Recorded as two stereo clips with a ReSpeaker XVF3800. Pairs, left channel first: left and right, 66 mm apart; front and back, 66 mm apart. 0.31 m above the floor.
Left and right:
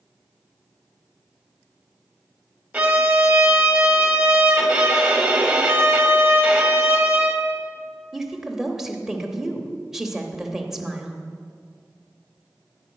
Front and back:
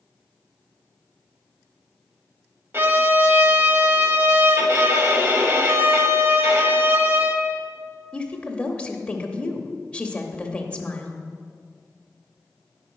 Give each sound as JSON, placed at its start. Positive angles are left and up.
{"t": 2.7, "sound": "a violin", "azimuth_deg": -150, "distance_m": 1.2}
{"t": 8.1, "sound": "a woman speaking", "azimuth_deg": -20, "distance_m": 0.9}